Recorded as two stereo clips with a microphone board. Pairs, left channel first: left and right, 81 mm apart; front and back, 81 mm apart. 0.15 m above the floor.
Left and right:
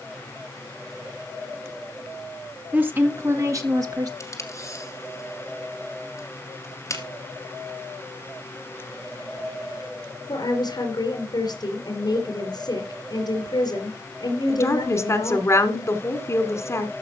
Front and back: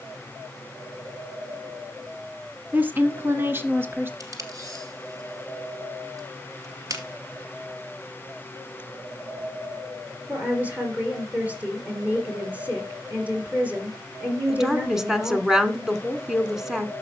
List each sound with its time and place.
2.7 s a woman speaking: 135° right, 1.4 m; by 4.1 s 120° right, 2.5 m
4.2 s tape being pulled: 140° left, 2 m
10.3 s a woman speaking: 110° left, 3 m
14.5 s a woman speaking: 100° left, 1.6 m